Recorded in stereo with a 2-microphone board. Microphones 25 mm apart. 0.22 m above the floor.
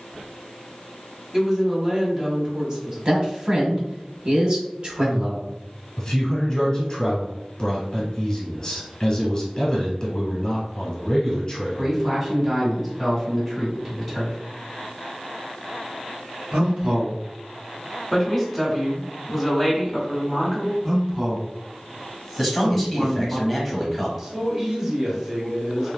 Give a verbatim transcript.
It was in the land down towards the... That friend is Twemlow. A few hundred yards of travel brought uneasiness, as it was evident that we were not on the regular trail. Three flashing diamonds fell from the tree to the turf. I'm Paul. But Miss W was a lady of remarkable... I'm Paul. The strongest heat effects are naturally caused. So easy a thing it is.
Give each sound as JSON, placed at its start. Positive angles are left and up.
{"t": 1.3, "sound": "a woman speaking", "side_deg": -20, "distance_m": 1.2}
{"t": 3.0, "sound": "a man speaking", "side_deg": -35, "distance_m": 1.2}
{"t": 6.0, "sound": "a man speaking", "side_deg": 30, "distance_m": 1.3}
{"t": 11.8, "sound": "a man speaking", "side_deg": -5, "distance_m": 1.7}
{"t": 16.5, "sound": "a man speaking", "side_deg": -40, "distance_m": 1.9}
{"t": 18.1, "sound": "a woman speaking", "side_deg": 0, "distance_m": 1.2}
{"t": 20.8, "sound": "a man speaking", "side_deg": -10, "distance_m": 1.7}
{"t": 22.4, "sound": "a man speaking", "side_deg": 5, "distance_m": 1.0}
{"t": 24.2, "sound": "a man speaking", "side_deg": -15, "distance_m": 1.0}